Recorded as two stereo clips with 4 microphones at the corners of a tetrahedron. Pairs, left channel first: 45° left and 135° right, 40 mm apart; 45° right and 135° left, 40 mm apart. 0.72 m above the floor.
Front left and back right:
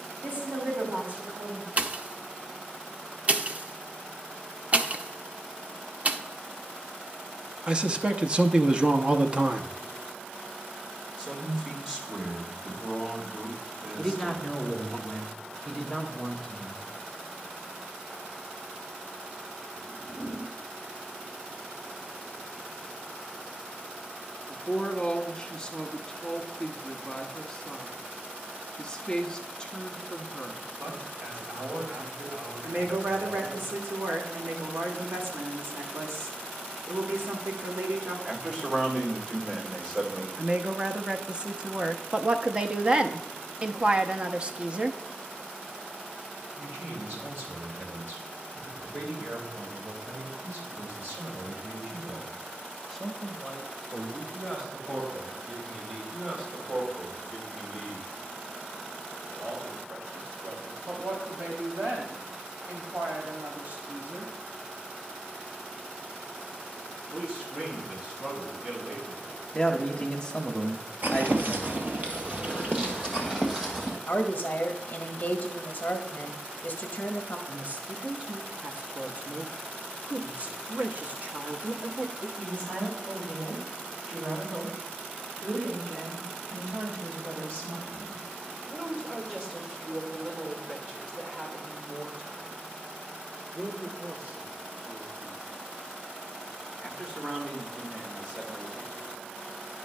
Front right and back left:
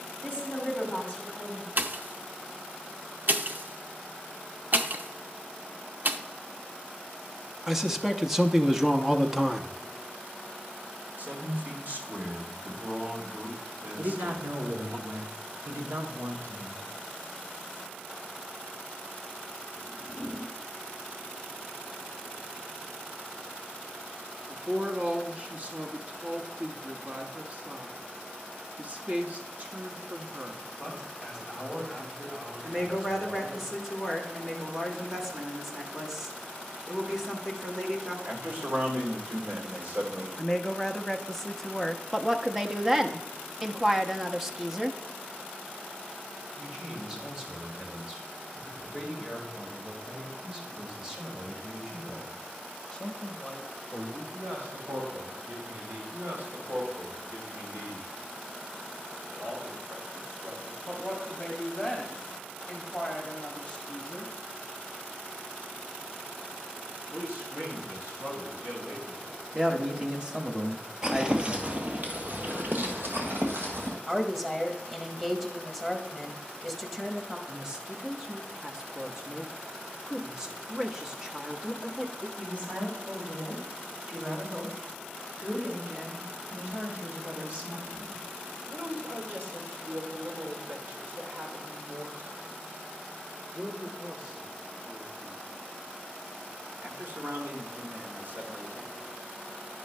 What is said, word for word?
This is a liver box for cleaning. I suspected something was wrong all the time. Seven feet square, the broad group. He did not know where he went. He did not want to know. Before it all, she saw the tall figure by her side, his face turned from her. But as hour after hour, I may go rather recklessly to work and make a large investment in this necklace. It will be something for Lady Doctor. After surrounding the two men, they suddenly... I may go rather recklessly to work. But what could they do then? Inquired another skeezer. Eugene was also in attendance. The waiting airplane was very peaceful as the ceremony in Eugene. Something like, oh, you ask the corporal, give me leave. You ask the corporal, give me leave. All the questions. But what could they do then? Inquired another skeezer. We screamed and struggled to get away from it. They are eating in some of them. I don't know. Our desire in engaging in this argument is to turn the company's Stephen King passport to me. Goodness gracious, child, don't let that if you decide to hold it in, she rather hope, drew it in again, and turned to his brother smiling. Those are just a few of the little adventures that happen in wartime. Gilbert Wilson. After surrounding the two men, they separated.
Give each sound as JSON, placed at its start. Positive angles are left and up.
{"t": 0.2, "sound": "a woman speaking", "azimuth_deg": -115, "distance_m": 4.0}
{"t": 1.8, "sound": "a pop", "azimuth_deg": 175, "distance_m": 0.5}
{"t": 7.7, "sound": "a man speaking", "azimuth_deg": -150, "distance_m": 0.6}
{"t": 11.2, "sound": "a man speaking", "azimuth_deg": 160, "distance_m": 1.9}
{"t": 14.0, "sound": "a man speaking", "azimuth_deg": 140, "distance_m": 1.5}
{"t": 19.8, "sound": "a whoosh", "azimuth_deg": -85, "distance_m": 0.9}
{"t": 24.5, "sound": "a woman speaking", "azimuth_deg": 110, "distance_m": 1.2}
{"t": 30.8, "sound": "a man speaking", "azimuth_deg": -135, "distance_m": 3.0}
{"t": 32.6, "sound": "a woman speaking", "azimuth_deg": -140, "distance_m": 1.7}
{"t": 38.2, "sound": "a man speaking", "azimuth_deg": 180, "distance_m": 2.5}
{"t": 40.4, "sound": "a woman speaking", "azimuth_deg": -120, "distance_m": 0.6}
{"t": 42.1, "sound": "a woman speaking", "azimuth_deg": -150, "distance_m": 0.6}
{"t": 46.6, "sound": "a man speaking", "azimuth_deg": -145, "distance_m": 2.5}
{"t": 52.9, "sound": "a man speaking", "azimuth_deg": -40, "distance_m": 0.9}
{"t": 54.3, "sound": "a man speaking", "azimuth_deg": 155, "distance_m": 1.7}
{"t": 56.1, "sound": "a man speaking", "azimuth_deg": 170, "distance_m": 3.0}
{"t": 59.2, "sound": "a man speaking", "azimuth_deg": -160, "distance_m": 3.5}
{"t": 60.9, "sound": "a woman speaking", "azimuth_deg": -110, "distance_m": 3.0}
{"t": 67.1, "sound": "a man speaking", "azimuth_deg": 175, "distance_m": 4.0}
{"t": 69.5, "sound": "a man speaking", "azimuth_deg": 100, "distance_m": 1.1}
{"t": 71.0, "sound": "footsteps", "azimuth_deg": -150, "distance_m": 1.1}
{"t": 74.1, "sound": "a woman speaking", "azimuth_deg": 40, "distance_m": 0.9}
{"t": 77.5, "sound": "a woman speaking", "azimuth_deg": -160, "distance_m": 1.2}
{"t": 82.4, "sound": "a woman speaking", "azimuth_deg": -165, "distance_m": 3.0}
{"t": 88.7, "sound": "a woman speaking", "azimuth_deg": 175, "distance_m": 2.5}
{"t": 93.5, "sound": "a man speaking", "azimuth_deg": -160, "distance_m": 2.0}
{"t": 96.8, "sound": "a man speaking", "azimuth_deg": 165, "distance_m": 1.5}